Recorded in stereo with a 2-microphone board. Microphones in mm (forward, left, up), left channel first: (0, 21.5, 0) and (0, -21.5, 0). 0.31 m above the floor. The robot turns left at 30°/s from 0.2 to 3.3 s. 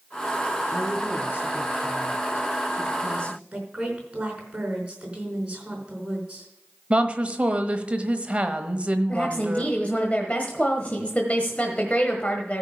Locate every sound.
0.7 s a woman speaking: 105° left, 3 m; by 3.4 s 30° left, 3 m
3.5 s a woman speaking: 25° right (ahead or behind), 4.5 m
6.9 s a woman speaking: 30° right (ahead or behind), 1.2 m
9.1 s a woman speaking: 35° left (ahead or behind), 1.3 m